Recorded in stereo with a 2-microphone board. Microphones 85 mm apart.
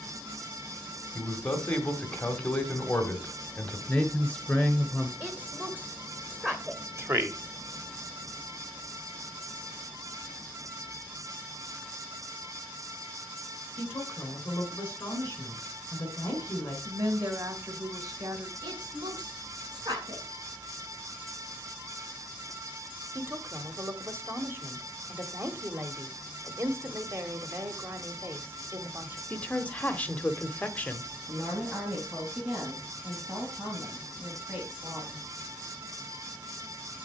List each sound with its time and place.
1.1 s a man speaking: 15° left (ahead or behind), 2 m
3.9 s a man speaking: 15° left (ahead or behind), 1.4 m
5.2 s a woman speaking: 20° right (ahead or behind), 1.6 m
7.0 s a man speaking: 30° right (ahead or behind), 1.0 m
13.8 s a woman speaking: 30° left (ahead or behind), 4 m
16.9 s a woman speaking: 45° right (ahead or behind), 1.8 m
18.6 s a woman speaking: 55° right (ahead or behind), 3.5 m
23.1 s a woman speaking: 30° right (ahead or behind), 1.1 m
29.3 s a woman speaking: 15° left (ahead or behind), 0.9 m
31.3 s a woman speaking: 15° right (ahead or behind), 3 m